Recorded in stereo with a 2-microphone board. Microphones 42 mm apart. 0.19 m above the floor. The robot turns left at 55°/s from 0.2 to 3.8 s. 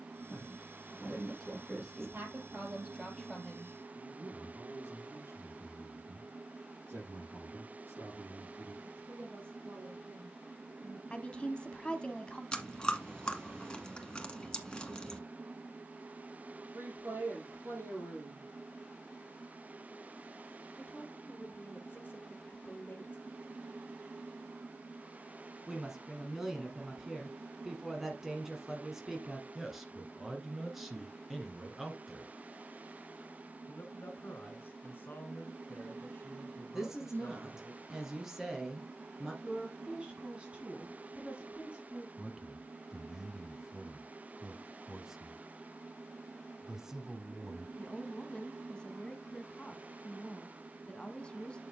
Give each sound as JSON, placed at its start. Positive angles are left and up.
{"t": 0.3, "sound": "a woman speaking", "side_deg": 65, "distance_m": 4.5}
{"t": 2.0, "sound": "a woman speaking", "azimuth_deg": -100, "distance_m": 4.5}
{"t": 3.9, "sound": "a man speaking", "side_deg": -70, "distance_m": 4.5}
{"t": 8.8, "sound": "a woman speaking", "side_deg": -60, "distance_m": 3.0}
{"t": 11.1, "sound": "a woman speaking", "side_deg": 25, "distance_m": 1.2}
{"t": 12.5, "sound": "chewing", "side_deg": 20, "distance_m": 1.5}
{"t": 16.7, "sound": "a woman speaking", "side_deg": -70, "distance_m": 5.5}
{"t": 20.8, "sound": "a woman speaking", "side_deg": 40, "distance_m": 3.0}
{"t": 25.7, "sound": "a woman speaking", "side_deg": -10, "distance_m": 1.5}
{"t": 29.6, "sound": "a man speaking", "side_deg": -5, "distance_m": 2.0}
{"t": 33.7, "sound": "a man speaking", "side_deg": 55, "distance_m": 2.0}
{"t": 36.7, "sound": "a woman speaking", "side_deg": -10, "distance_m": 3.0}
{"t": 39.4, "sound": "a woman speaking", "side_deg": -25, "distance_m": 2.0}
{"t": 42.2, "sound": "a man speaking", "side_deg": -10, "distance_m": 1.2}
{"t": 47.8, "sound": "a woman speaking", "side_deg": 20, "distance_m": 1.4}